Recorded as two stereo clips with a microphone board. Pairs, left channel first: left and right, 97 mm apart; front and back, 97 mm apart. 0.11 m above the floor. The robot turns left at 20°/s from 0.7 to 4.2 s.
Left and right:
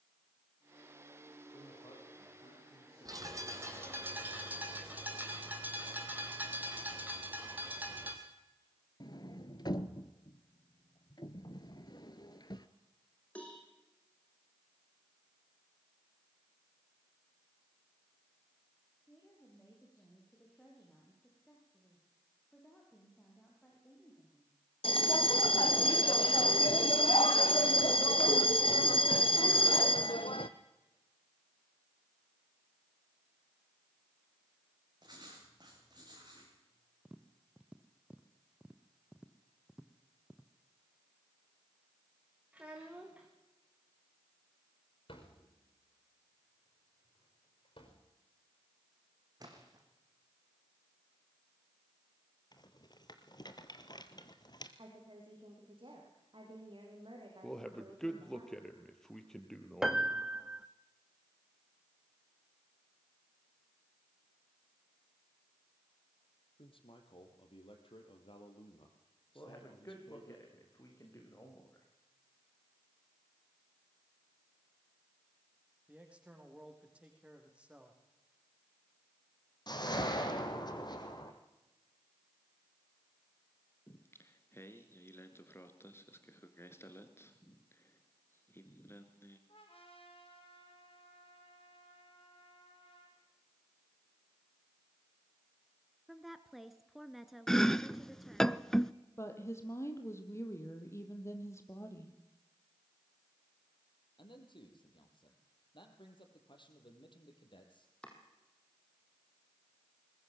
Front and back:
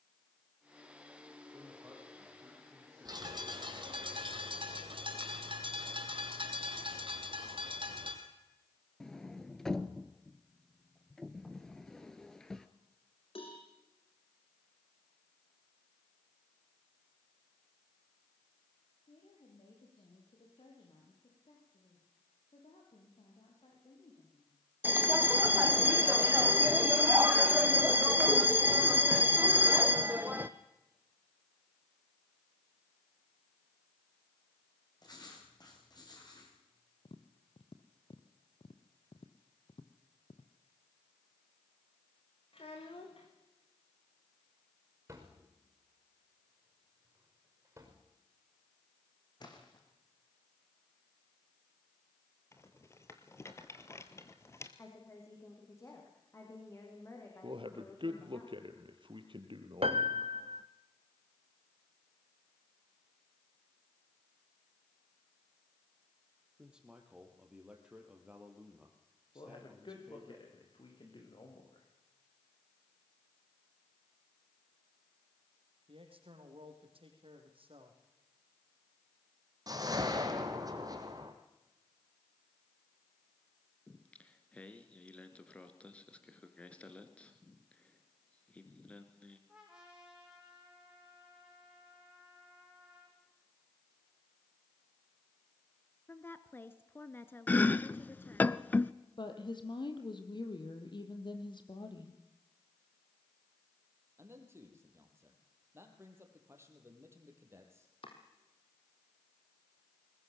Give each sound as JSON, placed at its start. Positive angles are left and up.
{"t": 1.5, "sound": "a man speaking", "azimuth_deg": 115, "distance_m": 7.5}
{"t": 3.0, "sound": "a bird", "azimuth_deg": -135, "distance_m": 3.0}
{"t": 9.0, "sound": "a sliding door", "azimuth_deg": 80, "distance_m": 1.0}
{"t": 13.3, "sound": "a cowbell", "azimuth_deg": 15, "distance_m": 5.0}
{"t": 19.1, "sound": "a woman speaking", "azimuth_deg": 10, "distance_m": 6.5}
{"t": 24.8, "sound": "a bell", "azimuth_deg": 110, "distance_m": 1.2}
{"t": 35.0, "sound": "writing", "azimuth_deg": -45, "distance_m": 9.0}
{"t": 37.0, "sound": "tapping", "azimuth_deg": -10, "distance_m": 1.7}
{"t": 42.5, "sound": "a child speaking", "azimuth_deg": -15, "distance_m": 4.5}
{"t": 45.1, "sound": "a thud", "azimuth_deg": 120, "distance_m": 5.5}
{"t": 49.4, "sound": "a splash", "azimuth_deg": -40, "distance_m": 4.5}
{"t": 52.5, "sound": "a rattle", "azimuth_deg": 55, "distance_m": 1.7}
{"t": 54.8, "sound": "a woman speaking", "azimuth_deg": -60, "distance_m": 6.0}
{"t": 57.4, "sound": "a man speaking", "azimuth_deg": 175, "distance_m": 2.5}
{"t": 59.8, "sound": "a piano", "azimuth_deg": -175, "distance_m": 1.4}
{"t": 66.6, "sound": "a man speaking", "azimuth_deg": 100, "distance_m": 4.0}
{"t": 69.3, "sound": "a man speaking", "azimuth_deg": 35, "distance_m": 6.5}
{"t": 75.9, "sound": "a man speaking", "azimuth_deg": -165, "distance_m": 5.0}
{"t": 79.7, "sound": "a whoosh", "azimuth_deg": 130, "distance_m": 3.0}
{"t": 83.9, "sound": "singing", "azimuth_deg": 60, "distance_m": 1.9}
{"t": 89.5, "sound": "a trumpet", "azimuth_deg": 95, "distance_m": 5.5}
{"t": 96.1, "sound": "a woman speaking", "azimuth_deg": -5, "distance_m": 1.1}
{"t": 97.5, "sound": "chopping", "azimuth_deg": 15, "distance_m": 0.5}
{"t": 99.2, "sound": "a woman speaking", "azimuth_deg": 30, "distance_m": 3.0}
{"t": 104.2, "sound": "a man speaking", "azimuth_deg": 120, "distance_m": 4.0}
{"t": 108.0, "sound": "chopping", "azimuth_deg": 10, "distance_m": 3.5}